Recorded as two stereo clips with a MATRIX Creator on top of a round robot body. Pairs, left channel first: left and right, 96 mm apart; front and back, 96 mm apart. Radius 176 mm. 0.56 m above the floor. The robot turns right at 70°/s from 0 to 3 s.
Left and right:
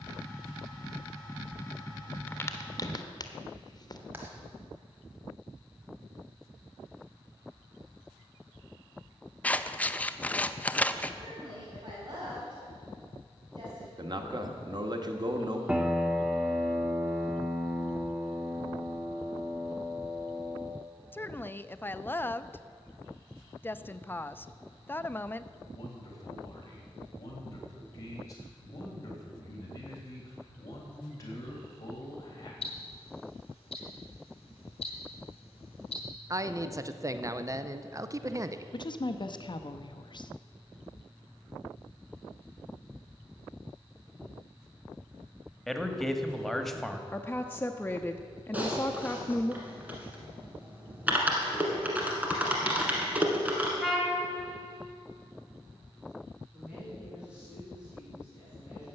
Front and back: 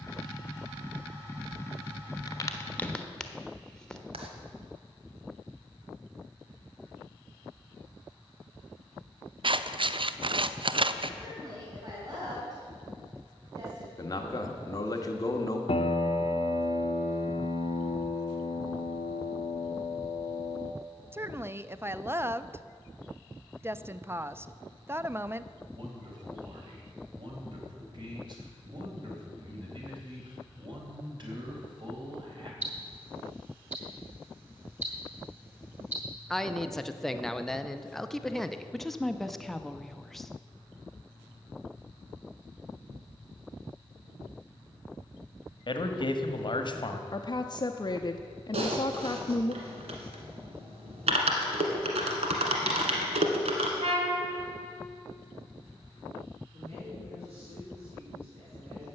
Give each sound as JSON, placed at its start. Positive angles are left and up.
{"t": 2.3, "sound": "a crack", "azimuth_deg": 30, "distance_m": 1.5}
{"t": 4.1, "sound": "writing", "azimuth_deg": -160, "distance_m": 1.1}
{"t": 9.4, "sound": "scissors", "azimuth_deg": 165, "distance_m": 0.6}
{"t": 11.2, "sound": "a woman speaking", "azimuth_deg": -125, "distance_m": 4.0}
{"t": 14.0, "sound": "a man speaking", "azimuth_deg": -50, "distance_m": 1.6}
{"t": 15.7, "sound": "a piano", "azimuth_deg": -10, "distance_m": 1.1}
{"t": 21.1, "sound": "a woman speaking", "azimuth_deg": 140, "distance_m": 0.6}
{"t": 25.7, "sound": "a man speaking", "azimuth_deg": 145, "distance_m": 3.5}
{"t": 32.6, "sound": "ticking", "azimuth_deg": 110, "distance_m": 2.5}
{"t": 36.3, "sound": "a man speaking", "azimuth_deg": -85, "distance_m": 0.8}
{"t": 38.7, "sound": "a woman speaking", "azimuth_deg": 85, "distance_m": 0.9}
{"t": 45.7, "sound": "a man speaking", "azimuth_deg": 5, "distance_m": 1.5}
{"t": 47.1, "sound": "a woman speaking", "azimuth_deg": 25, "distance_m": 0.9}
{"t": 48.5, "sound": "typing on a keyboard", "azimuth_deg": -165, "distance_m": 1.4}
{"t": 53.8, "sound": "a trumpet", "azimuth_deg": 180, "distance_m": 2.0}
{"t": 56.5, "sound": "a woman speaking", "azimuth_deg": -170, "distance_m": 5.5}